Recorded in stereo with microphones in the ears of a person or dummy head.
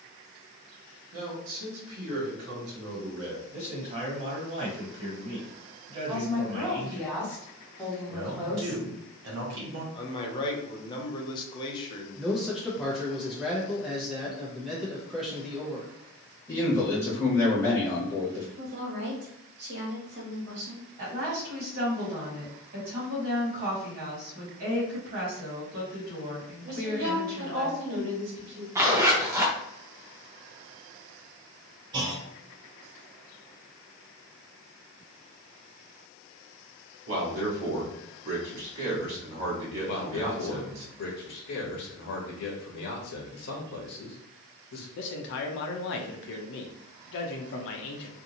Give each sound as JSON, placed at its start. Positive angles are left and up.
{"t": 1.1, "sound": "a man speaking", "side_deg": -80, "distance_m": 1.5}
{"t": 3.5, "sound": "a man speaking", "side_deg": -30, "distance_m": 1.3}
{"t": 6.1, "sound": "a woman speaking", "side_deg": 5, "distance_m": 1.1}
{"t": 8.1, "sound": "a man speaking", "side_deg": -65, "distance_m": 1.1}
{"t": 9.9, "sound": "a man speaking", "side_deg": 25, "distance_m": 0.7}
{"t": 12.2, "sound": "a man speaking", "side_deg": 0, "distance_m": 0.6}
{"t": 16.5, "sound": "a man speaking", "side_deg": 15, "distance_m": 1.2}
{"t": 18.6, "sound": "a woman speaking", "side_deg": -65, "distance_m": 1.2}
{"t": 21.0, "sound": "a woman speaking", "side_deg": -50, "distance_m": 1.2}
{"t": 26.6, "sound": "a woman speaking", "side_deg": -85, "distance_m": 1.5}
{"t": 28.8, "sound": "a zipper", "side_deg": -15, "distance_m": 0.6}
{"t": 31.9, "sound": "a clunk", "side_deg": -25, "distance_m": 0.5}
{"t": 37.1, "sound": "a man speaking", "side_deg": -75, "distance_m": 1.4}
{"t": 39.9, "sound": "a man speaking", "side_deg": 75, "distance_m": 0.8}
{"t": 45.0, "sound": "a man speaking", "side_deg": 60, "distance_m": 0.6}